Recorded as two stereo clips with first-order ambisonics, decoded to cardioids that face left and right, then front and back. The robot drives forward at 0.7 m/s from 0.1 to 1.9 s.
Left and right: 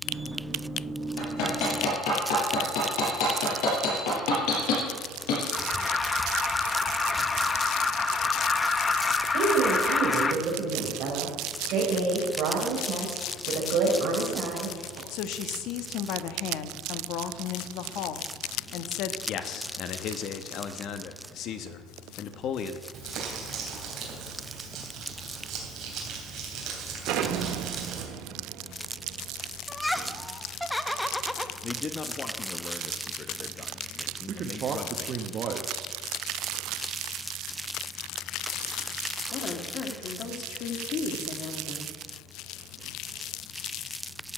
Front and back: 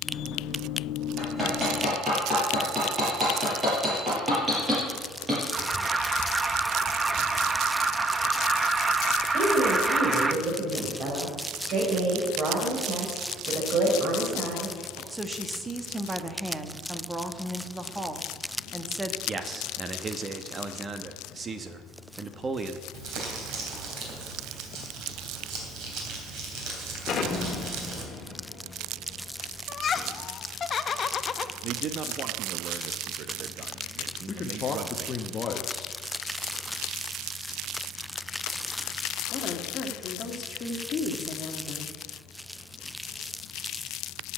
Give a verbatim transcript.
So she seized him by the hand and brought him into the hall and said, "Yes, and at his age, Alexander, Caesar, and Napoleon." They did not want him to learn the secret of their diamond. We could talk between bites. What on earth did those trees do, said Alexander?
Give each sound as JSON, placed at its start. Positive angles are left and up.
{"t": 1.2, "sound": "hammering", "azimuth_deg": 100, "distance_m": 5.0}
{"t": 5.5, "sound": "an alarm", "azimuth_deg": 130, "distance_m": 0.5}
{"t": 9.3, "sound": "a woman speaking", "azimuth_deg": -130, "distance_m": 4.0}
{"t": 15.1, "sound": "a woman speaking", "azimuth_deg": 100, "distance_m": 0.9}
{"t": 19.3, "sound": "a man speaking", "azimuth_deg": 115, "distance_m": 0.8}
{"t": 22.9, "sound": "crumpling", "azimuth_deg": -140, "distance_m": 3.0}
{"t": 27.1, "sound": "an explosion", "azimuth_deg": -60, "distance_m": 1.4}
{"t": 29.7, "sound": "laughter", "azimuth_deg": 15, "distance_m": 0.5}
{"t": 31.6, "sound": "a man speaking", "azimuth_deg": 145, "distance_m": 0.6}
{"t": 34.3, "sound": "a man speaking", "azimuth_deg": -50, "distance_m": 0.7}
{"t": 39.3, "sound": "a woman speaking", "azimuth_deg": 50, "distance_m": 1.7}